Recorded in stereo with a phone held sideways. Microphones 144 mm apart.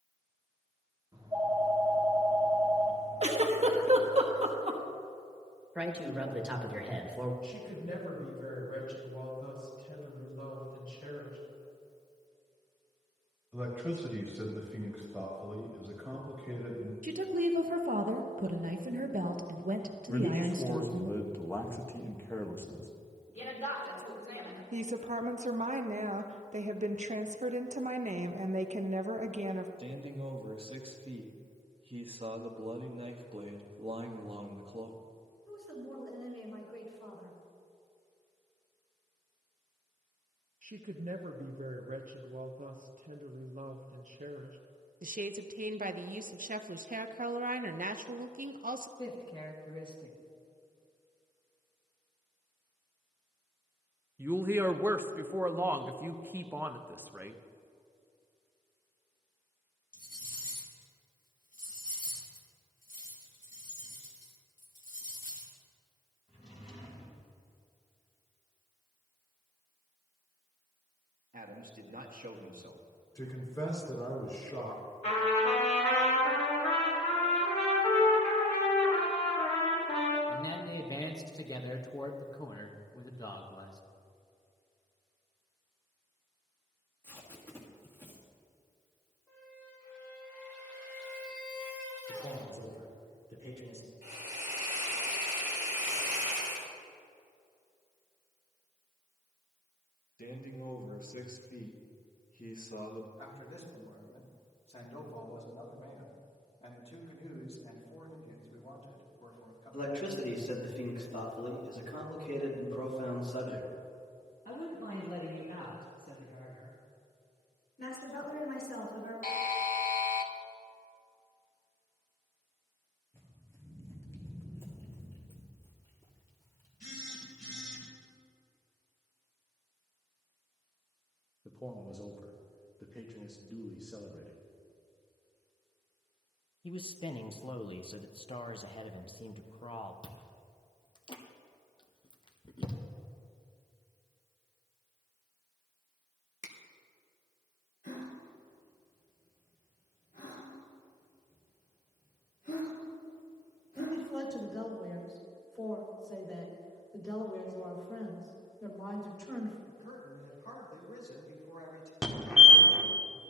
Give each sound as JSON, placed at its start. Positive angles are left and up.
{"t": 1.1, "sound": "a phone ringing", "side_deg": -25, "distance_m": 1.4}
{"t": 3.2, "sound": "a giggle", "side_deg": -45, "distance_m": 1.0}
{"t": 5.8, "sound": "a man speaking", "side_deg": -10, "distance_m": 1.5}
{"t": 7.4, "sound": "a woman speaking", "side_deg": 80, "distance_m": 4.0}
{"t": 13.5, "sound": "a man speaking", "side_deg": -5, "distance_m": 2.0}
{"t": 17.0, "sound": "a woman speaking", "side_deg": -65, "distance_m": 0.8}
{"t": 20.1, "sound": "a man speaking", "side_deg": 15, "distance_m": 1.0}
{"t": 23.3, "sound": "a woman speaking", "side_deg": 50, "distance_m": 3.0}
{"t": 24.7, "sound": "a woman speaking", "side_deg": -55, "distance_m": 0.6}
{"t": 29.8, "sound": "a man speaking", "side_deg": -40, "distance_m": 1.1}
{"t": 35.5, "sound": "a woman speaking", "side_deg": 25, "distance_m": 3.5}
{"t": 40.6, "sound": "a woman speaking", "side_deg": -60, "distance_m": 0.6}
{"t": 45.0, "sound": "a woman speaking", "side_deg": -65, "distance_m": 0.5}
{"t": 49.0, "sound": "a man speaking", "side_deg": 30, "distance_m": 1.7}
{"t": 54.2, "sound": "a woman speaking", "side_deg": -15, "distance_m": 0.5}
{"t": 59.9, "sound": "cutlery clinking", "side_deg": 65, "distance_m": 1.7}
{"t": 66.3, "sound": "a drawer", "side_deg": 45, "distance_m": 3.0}
{"t": 71.3, "sound": "a man speaking", "side_deg": -70, "distance_m": 1.1}
{"t": 73.2, "sound": "a man speaking", "side_deg": 30, "distance_m": 4.0}
{"t": 75.0, "sound": "a trumpet", "side_deg": 50, "distance_m": 3.5}
{"t": 80.3, "sound": "a man speaking", "side_deg": 25, "distance_m": 0.9}
{"t": 87.0, "sound": "tape being pulled", "side_deg": 15, "distance_m": 2.0}
{"t": 89.3, "sound": "a squeak", "side_deg": 15, "distance_m": 1.6}
{"t": 92.1, "sound": "a man speaking", "side_deg": 65, "distance_m": 3.0}
{"t": 94.0, "sound": "a hiss", "side_deg": 70, "distance_m": 4.0}
{"t": 100.2, "sound": "a man speaking", "side_deg": 70, "distance_m": 1.2}
{"t": 103.2, "sound": "a man speaking", "side_deg": 45, "distance_m": 2.0}
{"t": 109.7, "sound": "a man speaking", "side_deg": 60, "distance_m": 2.5}
{"t": 114.5, "sound": "a man speaking", "side_deg": 75, "distance_m": 2.0}
{"t": 117.8, "sound": "a woman speaking", "side_deg": 80, "distance_m": 3.5}
{"t": 119.2, "sound": "a buzzer", "side_deg": 70, "distance_m": 0.7}
{"t": 123.1, "sound": "footsteps", "side_deg": 15, "distance_m": 1.6}
{"t": 126.8, "sound": "a phone buzzing", "side_deg": 70, "distance_m": 3.0}
{"t": 131.4, "sound": "a man speaking", "side_deg": 5, "distance_m": 0.8}
{"t": 136.6, "sound": "a man speaking", "side_deg": 40, "distance_m": 0.6}
{"t": 140.0, "sound": "chewing", "side_deg": 35, "distance_m": 0.8}
{"t": 146.4, "sound": "a finger snap", "side_deg": 55, "distance_m": 1.0}
{"t": 147.8, "sound": "a gasp", "side_deg": 80, "distance_m": 3.5}
{"t": 153.8, "sound": "a woman speaking", "side_deg": 25, "distance_m": 4.0}
{"t": 159.7, "sound": "a man speaking", "side_deg": 75, "distance_m": 3.0}
{"t": 162.0, "sound": "a fire alarm", "side_deg": -5, "distance_m": 1.0}